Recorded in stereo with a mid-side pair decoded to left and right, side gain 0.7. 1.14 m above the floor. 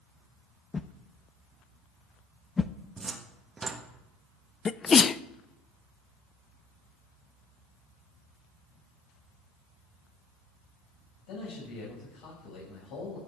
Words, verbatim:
Then I should be able to calculate my whole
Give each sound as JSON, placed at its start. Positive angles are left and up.
{"t": 0.7, "sound": "a whoosh", "azimuth_deg": 15, "distance_m": 0.8}
{"t": 3.0, "sound": "a cupboard door", "azimuth_deg": -25, "distance_m": 1.5}
{"t": 4.7, "sound": "a sneeze", "azimuth_deg": 20, "distance_m": 0.6}
{"t": 11.3, "sound": "a man speaking", "azimuth_deg": 60, "distance_m": 6.5}